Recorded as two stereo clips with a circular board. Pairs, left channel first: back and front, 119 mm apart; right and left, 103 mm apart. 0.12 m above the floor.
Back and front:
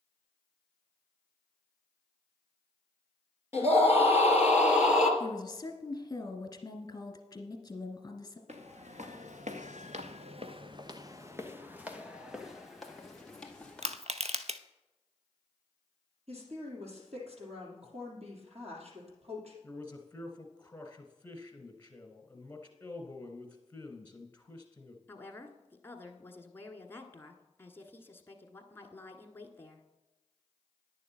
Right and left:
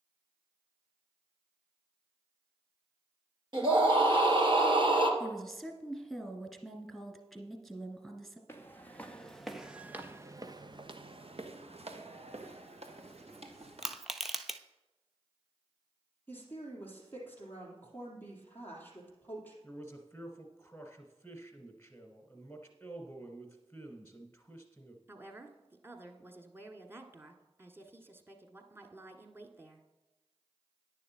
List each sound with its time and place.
3.5 s a scream: 65° left, 3 m; by 5.1 s 85° left, 2.5 m
5.2 s a woman speaking: straight behind, 1.3 m
8.5 s footsteps: 25° right, 1.7 m; by 13.9 s 95° left, 3 m
13.8 s crushing: 5° left, 0.6 m
16.3 s a woman speaking: 20° right, 3.5 m
19.6 s a man speaking: 135° right, 1.2 m
25.1 s a woman speaking: 130° left, 1.2 m